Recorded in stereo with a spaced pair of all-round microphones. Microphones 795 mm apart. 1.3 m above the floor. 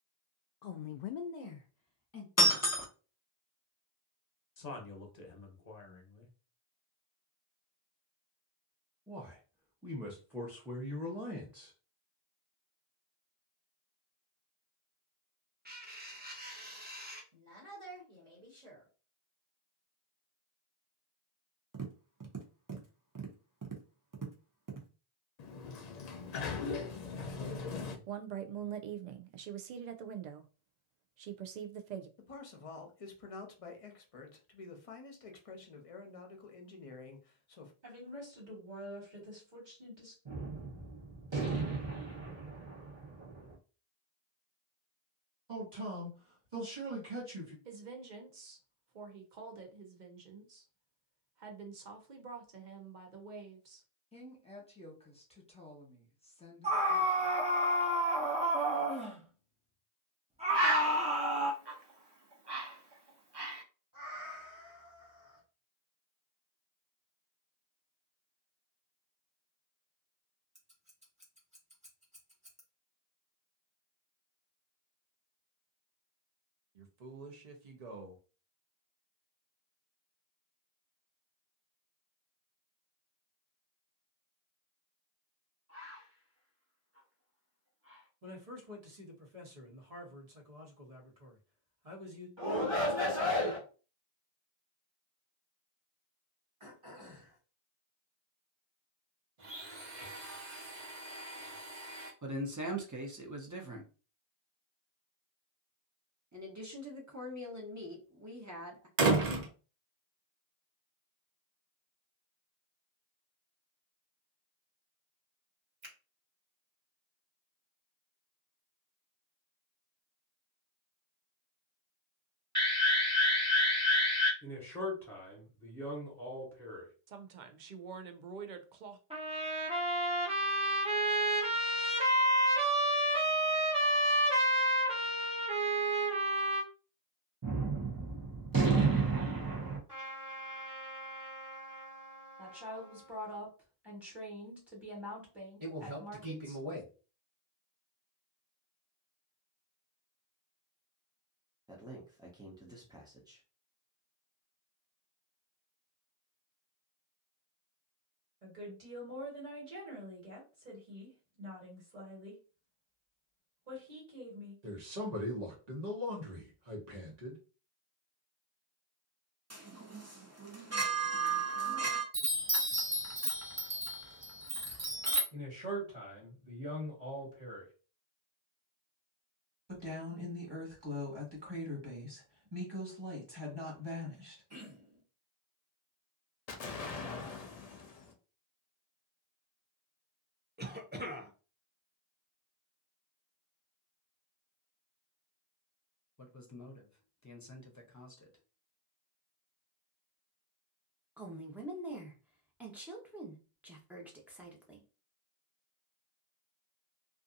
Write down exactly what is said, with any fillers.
Only women there. And Sonia looked at him inquiringly. Why, we must forswear your alliance. None other, you may be sure. One bright moonlit evening, as she was seated at the window, she perceived the figure. The Parseval is pronounced by experts to be the finest expression of aeronautical engineering, so... Having rested a while after this fortunate dis... Oh, Tom, they'll surely catch you if you... His vengeance, for he called it his vengeance, had been softly brought to him by the waves. King Antiochus to Ptolemy, sending... Ah! Ah! You're foolish if you go. When I first went to see the professor in the Harvard Psychological Laboratory, I was used... But in Sam's case, it was different. In addition to the cornmeal and meat, we had... In a short time, the young all perished. Sometimes she wore an embroidered cloth. That child was brought up and trained to be a mountebank. It will help markets. To keep him away. At length, I came to this passage. A good deal more than I generally get, said he, nodding slyly. What he gave me... There's somebody locked in the laundry, I panted. In a short time, the young all perished. But down in the earth glow at the crater base, Miko's lights had not vanished. What was the motive, the incentive that caused it? Only women there, and children, Jeff urged excitedly.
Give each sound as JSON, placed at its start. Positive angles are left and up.
{"t": 0.6, "sound": "a woman speaking", "side_deg": 65, "distance_m": 0.6}
{"t": 2.4, "sound": "breaking glass", "side_deg": 20, "distance_m": 1.0}
{"t": 4.6, "sound": "a man speaking", "side_deg": 65, "distance_m": 0.9}
{"t": 9.1, "sound": "a man speaking", "side_deg": 0, "distance_m": 0.6}
{"t": 15.7, "sound": "cutlery clinking", "side_deg": -15, "distance_m": 0.6}
{"t": 17.3, "sound": "a woman speaking", "side_deg": -50, "distance_m": 1.2}
{"t": 21.7, "sound": "tapping", "side_deg": -30, "distance_m": 0.5}
{"t": 25.4, "sound": "a sliding door", "side_deg": 65, "distance_m": 0.6}
{"t": 28.1, "sound": "a woman speaking", "side_deg": -70, "distance_m": 0.5}
{"t": 32.2, "sound": "a man speaking", "side_deg": 50, "distance_m": 0.7}
{"t": 37.8, "sound": "a woman speaking", "side_deg": -80, "distance_m": 1.5}
{"t": 40.2, "sound": "a gunshot", "side_deg": -40, "distance_m": 1.0}
{"t": 45.5, "sound": "a man speaking", "side_deg": -70, "distance_m": 1.7}
{"t": 47.6, "sound": "a woman speaking", "side_deg": -80, "distance_m": 0.9}
{"t": 54.1, "sound": "a woman speaking", "side_deg": 10, "distance_m": 0.9}
{"t": 56.6, "sound": "a scream", "side_deg": -10, "distance_m": 0.7}
{"t": 60.5, "sound": "a bird", "side_deg": -35, "distance_m": 0.6}
{"t": 63.9, "sound": "a cat meowing", "side_deg": -25, "distance_m": 1.6}
{"t": 70.5, "sound": "scissors", "side_deg": -10, "distance_m": 1.1}
{"t": 76.8, "sound": "a man speaking", "side_deg": -60, "distance_m": 0.7}
{"t": 85.7, "sound": "a bird", "side_deg": -20, "distance_m": 0.8}
{"t": 88.2, "sound": "a man speaking", "side_deg": -55, "distance_m": 1.0}
{"t": 92.4, "sound": "a shout", "side_deg": -35, "distance_m": 1.5}
{"t": 96.6, "sound": "throat clearing", "side_deg": -45, "distance_m": 1.5}
{"t": 99.4, "sound": "a blender", "side_deg": -55, "distance_m": 1.2}
{"t": 102.2, "sound": "a man speaking", "side_deg": -25, "distance_m": 0.5}
{"t": 106.3, "sound": "a woman speaking", "side_deg": -25, "distance_m": 0.9}
{"t": 109.0, "sound": "a door slam", "side_deg": -60, "distance_m": 0.7}
{"t": 115.8, "sound": "a finger snap", "side_deg": -70, "distance_m": 1.1}
{"t": 122.5, "sound": "an alarm", "side_deg": -25, "distance_m": 1.2}
{"t": 124.4, "sound": "a man speaking", "side_deg": 5, "distance_m": 1.3}
{"t": 127.1, "sound": "a woman speaking", "side_deg": -80, "distance_m": 0.7}
{"t": 129.1, "sound": "a trumpet", "side_deg": -10, "distance_m": 0.7}
{"t": 137.4, "sound": "a gunshot", "side_deg": -30, "distance_m": 0.6}
{"t": 139.9, "sound": "a trumpet", "side_deg": 0, "distance_m": 1.3}
{"t": 142.4, "sound": "a woman speaking", "side_deg": 0, "distance_m": 1.0}
{"t": 145.6, "sound": "a man speaking", "side_deg": -25, "distance_m": 1.2}
{"t": 151.7, "sound": "a man speaking", "side_deg": -5, "distance_m": 0.5}
{"t": 158.4, "sound": "a woman speaking", "side_deg": -65, "distance_m": 1.5}
{"t": 164.6, "sound": "a man speaking", "side_deg": -65, "distance_m": 0.9}
{"t": 169.5, "sound": "a chime", "side_deg": -20, "distance_m": 0.6}
{"t": 172.1, "sound": "a chime", "side_deg": -25, "distance_m": 0.6}
{"t": 175.3, "sound": "a man speaking", "side_deg": -50, "distance_m": 1.3}
{"t": 179.7, "sound": "a woman speaking", "side_deg": -35, "distance_m": 1.5}
{"t": 184.5, "sound": "throat clearing", "side_deg": -35, "distance_m": 0.8}
{"t": 186.5, "sound": "an explosion", "side_deg": 55, "distance_m": 0.7}
{"t": 190.6, "sound": "a cough", "side_deg": -15, "distance_m": 0.5}
{"t": 196.2, "sound": "a man speaking", "side_deg": 25, "distance_m": 0.7}
{"t": 201.2, "sound": "a woman speaking", "side_deg": 0, "distance_m": 0.7}